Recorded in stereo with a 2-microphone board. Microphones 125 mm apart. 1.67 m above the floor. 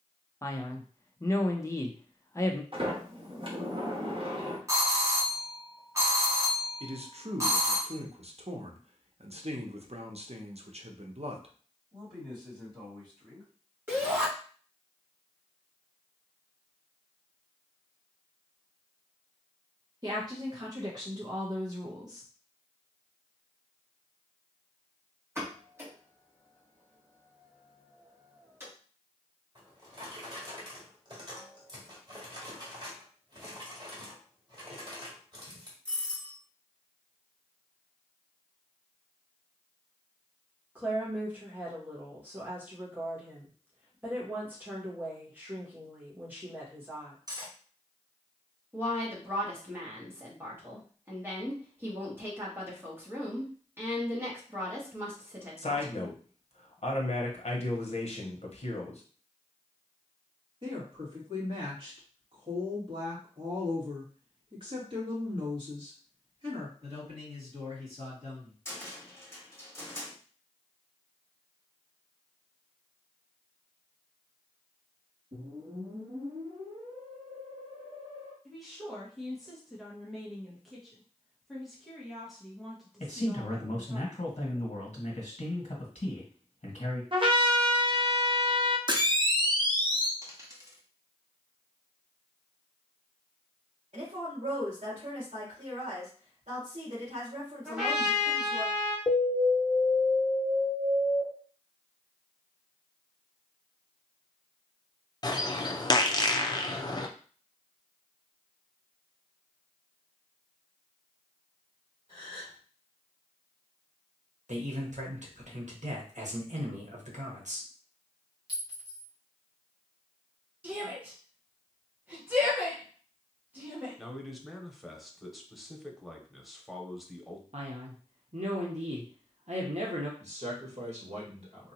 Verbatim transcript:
Ion. No, indeed. I have. It is true that my tunic was torn and stained with brown stains which had been blood. Lumpiness isn't always strength. He acted in contradiction to all those rules. Clara moved her head a little so as to regard him, but at once turned away shrinkingly when she met his eye. Why, the broadest man, said Bartle, and then he won't take up other folks' room, and the next broadest must sit at... Side note, automatic idealization of heroes. They are perfectly matched, coal black all over, except their little noses, and are... But opening his door, he saw Dummy. To be sure, he insisted on remaining in the kitchen, for his curiosity wanted to it see seemed to her the most natural thing in the world to make a steaming cup of tea and carry... And if on Rose thou turnest thy clear eyes, thou'lt see that it has reference alone to kings who are... They even threatened to put him to death as an enemy of the gods. Damn it! Damn it! Damn it! Now it is manifest that specific likeness follows the old... Ion. No, indeed. I have never known... The sacrifice whitened our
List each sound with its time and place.
0.4 s a man speaking: 25° left (ahead or behind), 0.6 m
2.7 s a sliding door: 45° right (ahead or behind), 1.2 m
4.7 s a doorbell: 25° right (ahead or behind), 1.3 m
6.8 s a man speaking: 55° right (ahead or behind), 0.7 m
11.9 s a man speaking: 35° right (ahead or behind), 2.5 m
13.9 s a shout: 20° right (ahead or behind), 2.5 m
20.0 s a woman speaking: 30° right (ahead or behind), 0.7 m
25.4 s a pop: 20° right (ahead or behind), 1.8 m
29.6 s a drawer: 35° right (ahead or behind), 1.6 m
35.9 s a doorbell: 10° left (ahead or behind), 1.5 m
40.8 s a woman speaking: 15° right (ahead or behind), 1.8 m
47.3 s cutlery clinking: 30° right (ahead or behind), 1.0 m
48.7 s a woman speaking: 20° right (ahead or behind), 1.5 m
55.6 s a man speaking: 55° left (ahead or behind), 1.1 m
60.6 s a woman speaking: 40° right (ahead or behind), 2.5 m
66.8 s a man speaking: 45° right (ahead or behind), 2.5 m
68.7 s a cupboard door: 15° left (ahead or behind), 1.3 m
75.3 s a whoosh: 65° right (ahead or behind), 2.5 m
78.5 s a woman speaking: centre (ahead or behind), 0.9 m
83.0 s a man speaking: 55° left (ahead or behind), 1.4 m
87.1 s a trumpet: 45° right (ahead or behind), 0.7 m
88.9 s a camera shutter: 40° right (ahead or behind), 0.6 m
90.2 s a dropped coin: 25° right (ahead or behind), 1.1 m
93.9 s a woman speaking: 60° right (ahead or behind), 2.0 m
97.7 s a trumpet: 10° right (ahead or behind), 2.0 m
99.1 s an alarm: 25° left (ahead or behind), 1.3 m
105.2 s a bird: 30° left (ahead or behind), 0.5 m
112.1 s a gasp: 50° right (ahead or behind), 2.5 m
114.5 s a man speaking: 75° right (ahead or behind), 1.1 m
118.5 s a clink: 45° right (ahead or behind), 2 m
120.6 s a shout: 15° right (ahead or behind), 1.0 m
124.0 s a man speaking: centre (ahead or behind), 0.8 m
127.5 s a man speaking: 65° right (ahead or behind), 0.8 m
130.2 s a man speaking: 60° right (ahead or behind), 1.7 m